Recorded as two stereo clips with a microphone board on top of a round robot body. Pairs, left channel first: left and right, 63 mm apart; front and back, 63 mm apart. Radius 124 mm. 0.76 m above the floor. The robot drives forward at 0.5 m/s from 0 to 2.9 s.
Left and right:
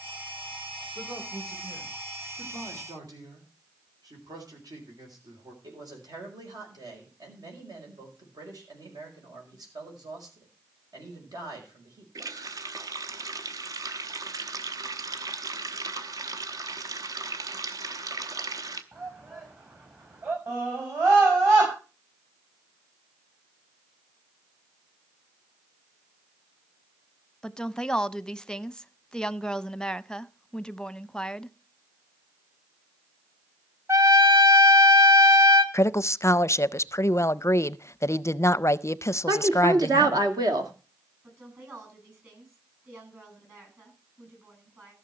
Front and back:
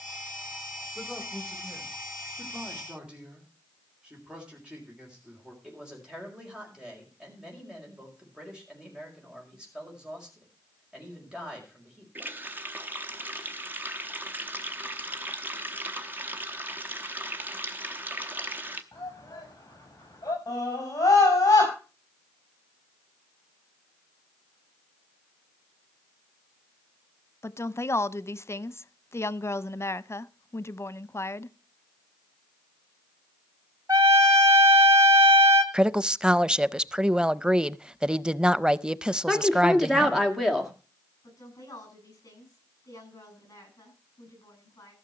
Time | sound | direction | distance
0.9 | a man speaking | 90° right | 3.5 m
5.6 | a woman speaking | 105° right | 5.5 m
12.2 | a running tap | 120° right | 1.0 m
18.9 | a shout | 45° right | 6.5 m
20.5 | a scream | 40° right | 5 m
27.4 | a woman speaking | 15° left | 0.7 m
33.9 | a trumpet | 140° right | 0.5 m
35.7 | a woman speaking | 105° left | 0.6 m
39.3 | a woman speaking | 95° right | 2 m
41.2 | a woman speaking | 35° right | 9.5 m